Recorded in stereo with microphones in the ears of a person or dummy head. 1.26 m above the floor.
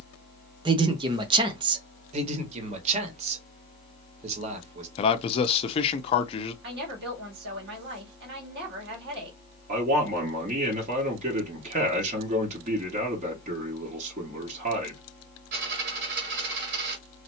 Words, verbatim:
They didn't give him a chance. They didn't give him a chance. His laugh was... And I possess sufficient cartridges... I never built one so in my life, and I never have headache. I want my money, and if I don't get it in cash, I'm going to beat it out of that dirty little swindler's hide.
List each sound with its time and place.
0.7 s a man speaking: 25° right (ahead or behind), 0.6 m
2.1 s a man speaking: 35° right (ahead or behind), 1.2 m
5.0 s a man speaking: 30° left (ahead or behind), 0.5 m
6.6 s a woman speaking: 60° right (ahead or behind), 1.9 m
9.7 s a man speaking: 40° right (ahead or behind), 1.1 m
15.5 s a dropped coin: 55° right (ahead or behind), 1.8 m